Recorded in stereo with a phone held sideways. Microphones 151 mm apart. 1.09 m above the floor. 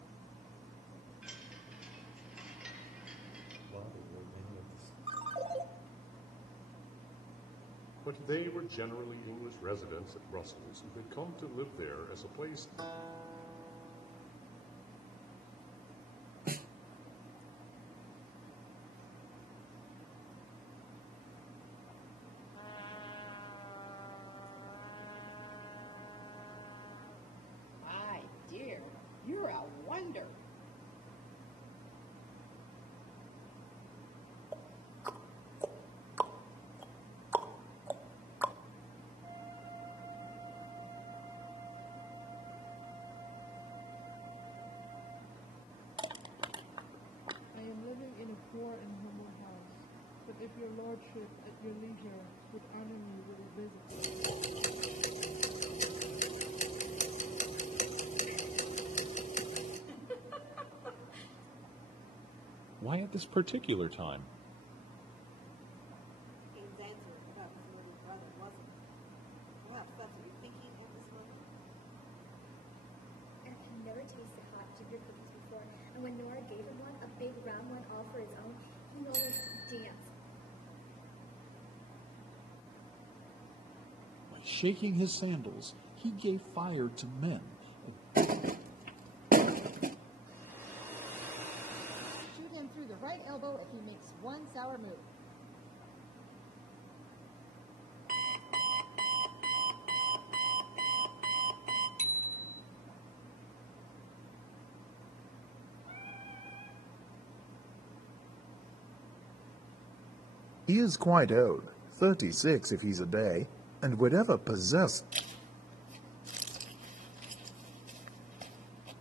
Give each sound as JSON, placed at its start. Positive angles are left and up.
{"t": 1.2, "sound": "a chime", "side_deg": -5, "distance_m": 6.5}
{"t": 3.7, "sound": "a man speaking", "side_deg": -55, "distance_m": 5.0}
{"t": 5.1, "sound": "a ringtone", "side_deg": -40, "distance_m": 1.9}
{"t": 8.1, "sound": "a man speaking", "side_deg": 25, "distance_m": 3.0}
{"t": 12.8, "sound": "a guitar", "side_deg": -25, "distance_m": 2.5}
{"t": 16.5, "sound": "a snare drum", "side_deg": -75, "distance_m": 0.7}
{"t": 22.6, "sound": "a trumpet", "side_deg": 35, "distance_m": 2.0}
{"t": 27.8, "sound": "a woman speaking", "side_deg": 55, "distance_m": 2.5}
{"t": 34.5, "sound": "ticking", "side_deg": -10, "distance_m": 1.1}
{"t": 39.2, "sound": "a flute", "side_deg": -20, "distance_m": 7.5}
{"t": 46.0, "sound": "crushing", "side_deg": -30, "distance_m": 1.4}
{"t": 47.5, "sound": "a woman speaking", "side_deg": 75, "distance_m": 1.4}
{"t": 53.9, "sound": "ticking", "side_deg": 55, "distance_m": 4.0}
{"t": 59.9, "sound": "a giggle", "side_deg": 10, "distance_m": 6.0}
{"t": 62.8, "sound": "a man speaking", "side_deg": -40, "distance_m": 0.6}
{"t": 66.5, "sound": "a woman speaking", "side_deg": -40, "distance_m": 3.5}
{"t": 73.5, "sound": "a woman speaking", "side_deg": 90, "distance_m": 3.5}
{"t": 79.1, "sound": "a bicycle bell", "side_deg": 60, "distance_m": 3.5}
{"t": 84.3, "sound": "a man speaking", "side_deg": -35, "distance_m": 1.1}
{"t": 88.2, "sound": "a thud", "side_deg": -70, "distance_m": 1.2}
{"t": 90.3, "sound": "a hair dryer", "side_deg": -15, "distance_m": 9.5}
{"t": 92.3, "sound": "a woman speaking", "side_deg": -25, "distance_m": 1.5}
{"t": 98.1, "sound": "an alarm clock", "side_deg": -70, "distance_m": 1.5}
{"t": 102.0, "sound": "a bicycle bell", "side_deg": -55, "distance_m": 2.0}
{"t": 105.8, "sound": "singing", "side_deg": -45, "distance_m": 5.0}
{"t": 110.7, "sound": "a man speaking", "side_deg": -20, "distance_m": 0.5}
{"t": 115.1, "sound": "a zipper", "side_deg": -60, "distance_m": 1.6}